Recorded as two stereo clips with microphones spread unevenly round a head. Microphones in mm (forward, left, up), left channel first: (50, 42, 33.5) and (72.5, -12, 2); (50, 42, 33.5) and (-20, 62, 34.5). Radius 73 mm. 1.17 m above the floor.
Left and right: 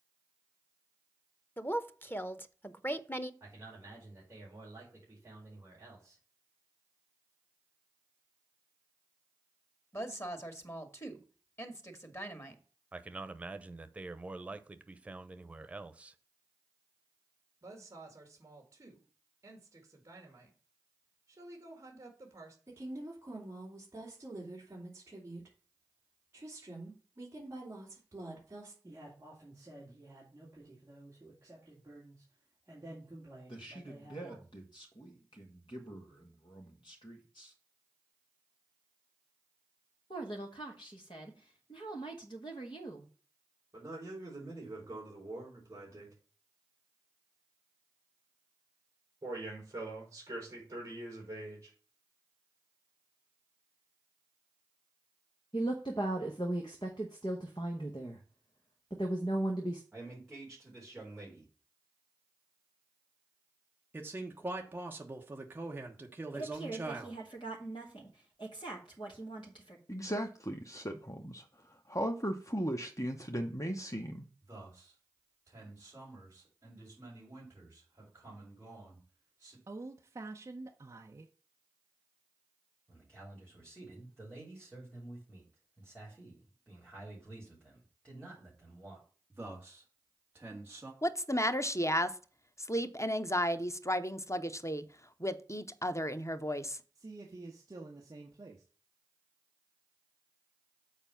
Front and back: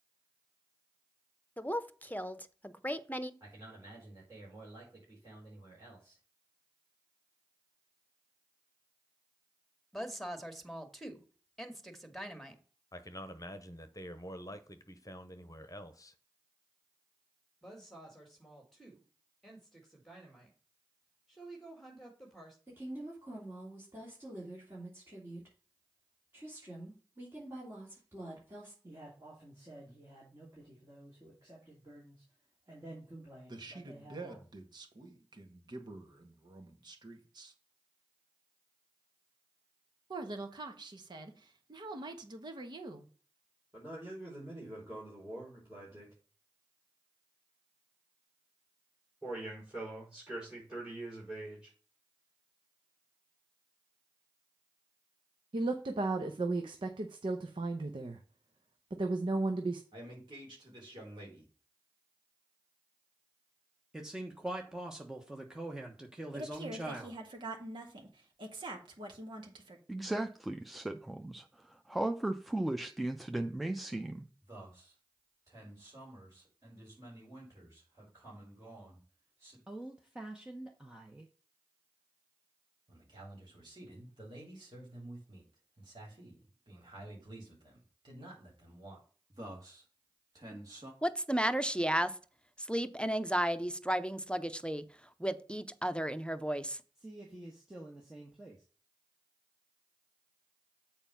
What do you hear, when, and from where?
1.6 s a woman speaking: 50° left, 0.8 m
3.4 s a man speaking: 135° right, 4 m
9.9 s a woman speaking: 70° left, 1.6 m
12.9 s a man speaking: 40° right, 0.8 m
17.6 s a woman speaking: 105° right, 2 m
22.7 s a woman speaking: 125° right, 3 m
28.8 s a man speaking: 130° right, 3 m
33.5 s a man speaking: 150° left, 1.9 m
40.1 s a woman speaking: 150° left, 1.5 m
43.7 s a man speaking: 125° right, 5 m
49.2 s a man speaking: 115° right, 4.5 m
55.5 s a woman speaking: 165° left, 0.8 m
59.9 s a man speaking: 160° right, 3 m
63.9 s a man speaking: 115° right, 1.2 m
66.3 s a woman speaking: 165° left, 1.9 m
69.9 s a man speaking: 75° left, 0.6 m
74.4 s a man speaking: 130° right, 5.5 m
79.7 s a woman speaking: 115° right, 0.6 m
82.9 s a man speaking: 160° right, 3.5 m
89.3 s a man speaking: 140° right, 1.9 m
91.0 s a woman speaking: 55° left, 0.7 m
97.0 s a man speaking: 110° right, 1.0 m